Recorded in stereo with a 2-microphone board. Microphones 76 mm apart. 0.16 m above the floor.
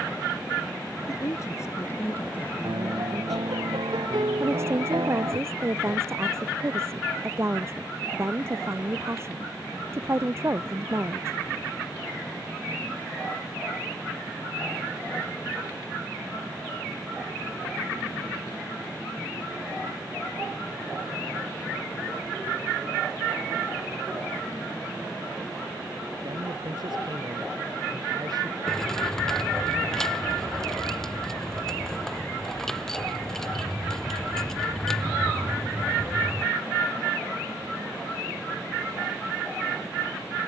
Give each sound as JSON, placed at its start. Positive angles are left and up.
{"t": 1.1, "sound": "a woman speaking", "side_deg": 50}
{"t": 2.6, "sound": "a piano", "side_deg": -85}
{"t": 4.4, "sound": "a woman speaking", "side_deg": -35}
{"t": 26.2, "sound": "a man speaking", "side_deg": -60}
{"t": 28.7, "sound": "keys jangling", "side_deg": 5}